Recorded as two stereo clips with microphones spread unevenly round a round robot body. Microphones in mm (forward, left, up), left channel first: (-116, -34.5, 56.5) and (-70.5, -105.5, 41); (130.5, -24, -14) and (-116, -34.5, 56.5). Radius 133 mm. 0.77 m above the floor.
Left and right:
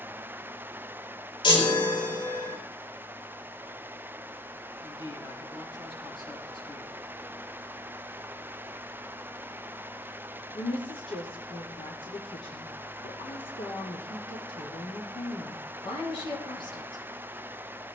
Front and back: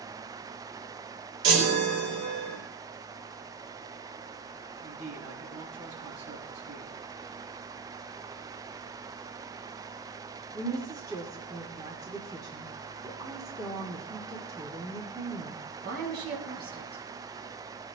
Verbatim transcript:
Indeed, I could not trust myself to speak. When Missus Joseph went back to the kitchen, her eyes fell on the heaped-up table in the corner. Why was she opposed it?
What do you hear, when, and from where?
1.4 s a chime: 135° left, 4.5 m
4.8 s a man speaking: 145° left, 6.5 m
10.5 s a woman speaking: 100° left, 2.5 m
15.8 s a woman speaking: 130° left, 6 m